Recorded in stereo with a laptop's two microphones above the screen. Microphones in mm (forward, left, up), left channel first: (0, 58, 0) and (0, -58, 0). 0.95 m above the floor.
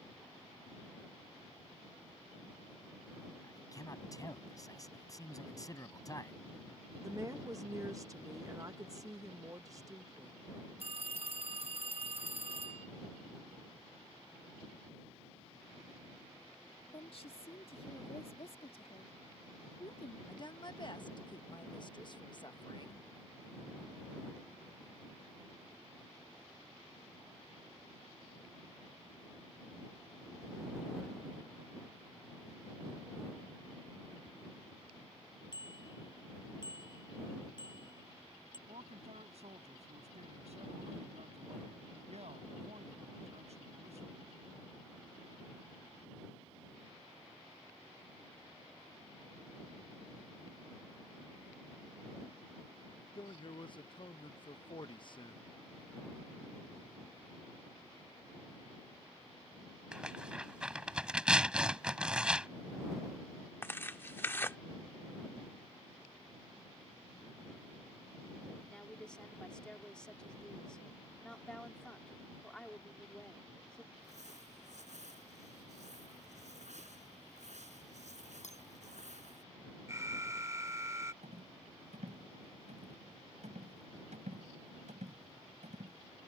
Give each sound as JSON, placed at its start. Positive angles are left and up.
{"t": 3.4, "sound": "a man speaking", "side_deg": 30}
{"t": 7.0, "sound": "a woman speaking", "side_deg": -30}
{"t": 10.8, "sound": "a phone ringing", "side_deg": -55}
{"t": 16.9, "sound": "a woman speaking", "side_deg": 55}
{"t": 20.3, "sound": "a woman speaking", "side_deg": 40}
{"t": 35.5, "sound": "a bicycle bell", "side_deg": 40}
{"t": 38.7, "sound": "a man speaking", "side_deg": -65}
{"t": 53.1, "sound": "a man speaking", "side_deg": 45}
{"t": 59.9, "sound": "tearing paper", "side_deg": -5}
{"t": 63.6, "sound": "tearing paper", "side_deg": 20}
{"t": 68.7, "sound": "a woman speaking", "side_deg": 5}
{"t": 73.9, "sound": "crumpling", "side_deg": -80}
{"t": 78.4, "sound": "breaking glass", "side_deg": 80}
{"t": 79.9, "sound": "an alarm", "side_deg": -25}
{"t": 81.2, "sound": "a rattle", "side_deg": -80}